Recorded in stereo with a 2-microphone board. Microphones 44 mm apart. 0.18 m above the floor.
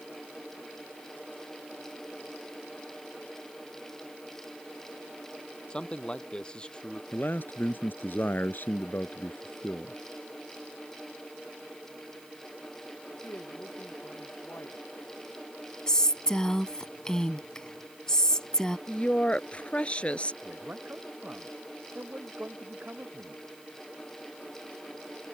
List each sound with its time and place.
5.7 s a man speaking: 25° left (ahead or behind)
7.1 s a man speaking: 45° left (ahead or behind)
13.2 s a woman speaking: 60° left (ahead or behind)
15.9 s a woman speaking: 15° left (ahead or behind)
18.9 s a woman speaking: 30° left (ahead or behind)
20.4 s a man speaking: 35° right (ahead or behind)